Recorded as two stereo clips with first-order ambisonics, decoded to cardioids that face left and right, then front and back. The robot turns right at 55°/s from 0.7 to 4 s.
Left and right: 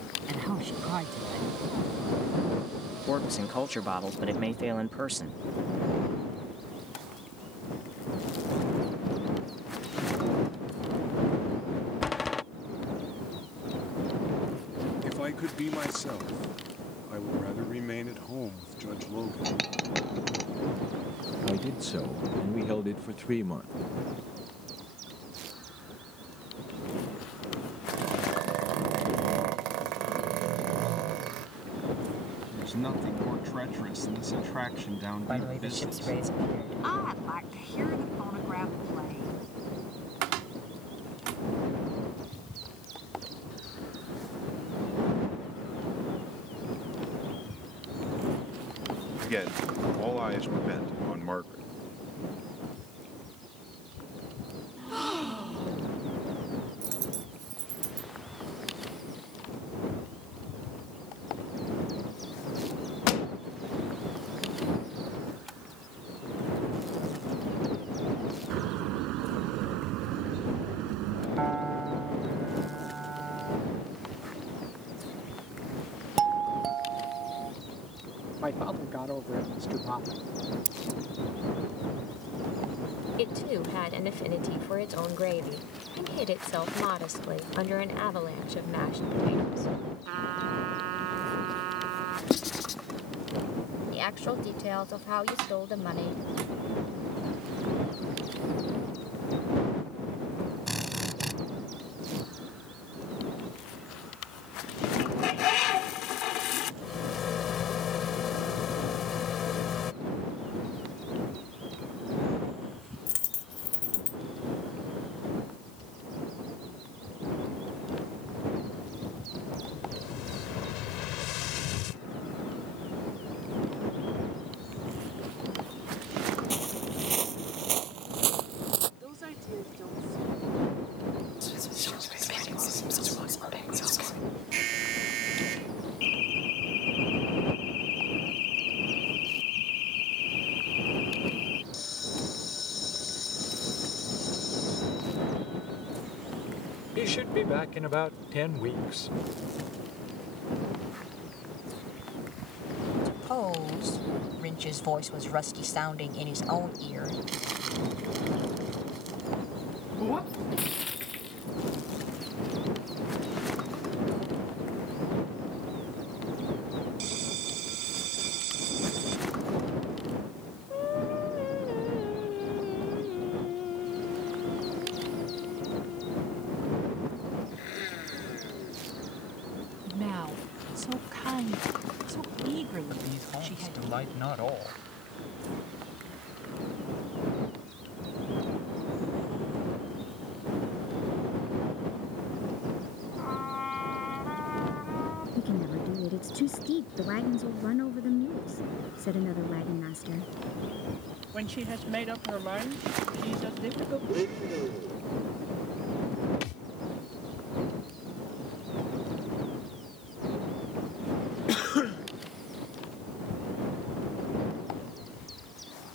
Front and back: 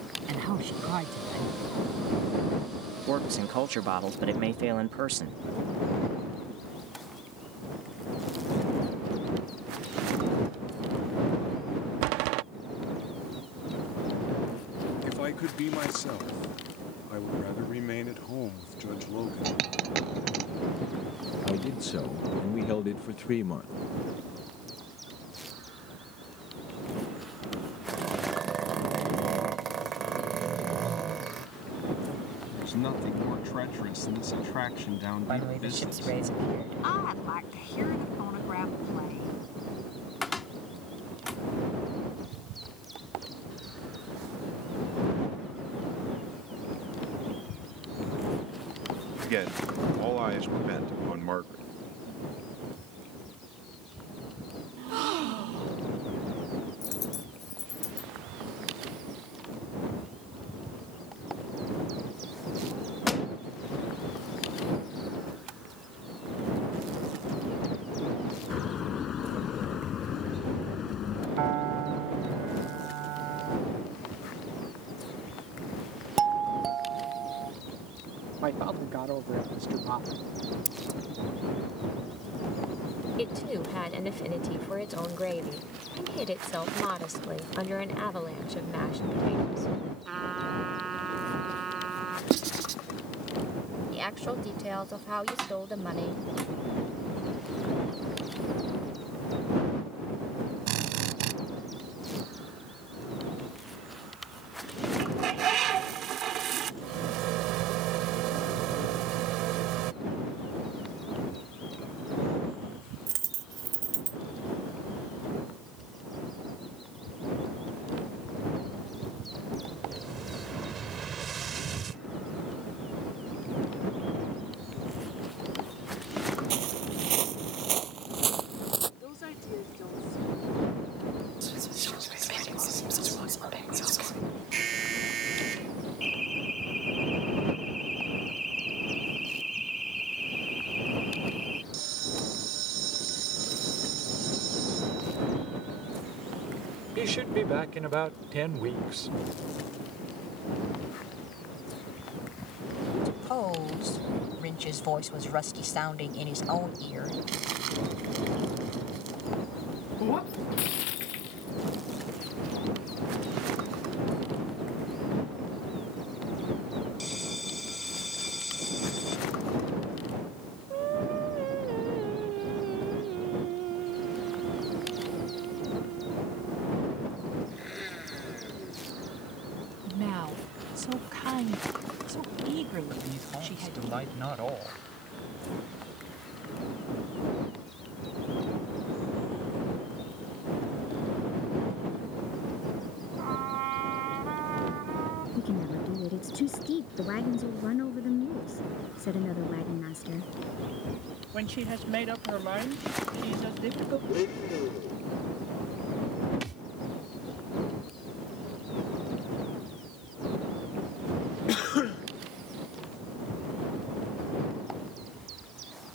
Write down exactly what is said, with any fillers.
And how she cried today. Works in culture bottles, but it may fail in person. If I could be myself, I would rather remain at home with Judge Logan. I did so, and we held it for three months. There's nothing more treacherous than this attraction down By the way, the ship's rays appeared. I'd like to hear the phonograph play. Again, all eyes were bent on Margaret. My father got over it, Mister Potter. It too had an affinity for its own gravy, and hid itself modestly under an avalanche of mashed potatoes. The actual details of how you stole the money He should be back in about ten weeks. Suppose Wrench's voice was rusty sounding in his own ear. What? So kind, so eagerly. These she had delight not all. We can never do it. It's too steep. The wagons will run over the mules, said another wagon master. When she has made up her mind, she's as difficult.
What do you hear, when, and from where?
0.3 s a man speaking: 155° right; by 1.6 s 110° right
3.1 s a man speaking: 140° left; by 5.4 s 165° right
12.0 s a door slam: 170° left
15.0 s a man speaking: 15° left
19.4 s a dropped coin: 175° right
21.4 s a man speaking: 5° left
27.9 s a zipper: 115° right
32.5 s a man speaking: 5° right
35.3 s a man speaking: 170° right
36.8 s a woman speaking: 10° left
40.2 s a cupboard door: 75° right
49.2 s a man speaking: straight behind
54.8 s a gasp: 175° right
56.8 s a dropped coin: 60° right
63.1 s a pop: 75° left
68.5 s a door slam: 60° right
71.4 s a piano: 160° right
76.2 s a doorbell: 130° right
78.4 s a man speaking: straight behind
80.7 s scissors: 110° right
83.2 s a woman speaking: 80° left
90.0 s a trumpet: 110° right
92.3 s writing: 150° left
93.9 s a woman speaking: 90° left
95.3 s a cupboard door: 105° right
100.7 s a drill: 175° right
105.0 s a bird: 130° left
106.8 s a rattle: 150° left
113.1 s a dropped coin: 125° left
119.6 s an explosion: 115° left
126.5 s footsteps: 175° right; by 128.9 s 105° right
129.0 s a woman speaking: 30° right
131.4 s whispering: 135° left
134.5 s an alarm: 120° right
136.0 s an alarm: 90° left
141.7 s a bell: 160° left
147.0 s a man speaking: 130° left
153.1 s a woman speaking: 40° left
157.3 s crumpling: 145° right
160.0 s breaking glass: 15° left
167.0 s a bell: 80° right
170.7 s singing: 145° left
177.5 s a blender: 85° left
179.9 s a woman speaking: 150° right
182.9 s a man speaking: 105° left
193.2 s a trumpet: 165° left
195.4 s a woman speaking: 50° left
201.3 s a woman speaking: 155° right
204.1 s a blender: 30° right
206.4 s a thud: 110° left
211.5 s a cough: 40° left